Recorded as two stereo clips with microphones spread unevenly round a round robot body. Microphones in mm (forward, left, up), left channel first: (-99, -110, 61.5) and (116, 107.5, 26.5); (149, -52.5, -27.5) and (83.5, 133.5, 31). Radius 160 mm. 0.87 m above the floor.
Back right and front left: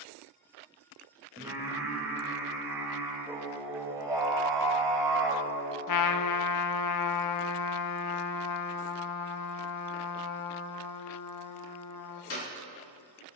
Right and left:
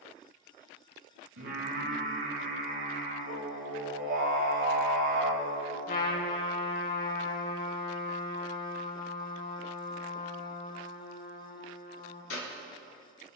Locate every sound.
1.4 s singing: 125° left, 2.5 m
5.9 s a trumpet: 110° right, 0.8 m
12.3 s a clap: 90° right, 5.5 m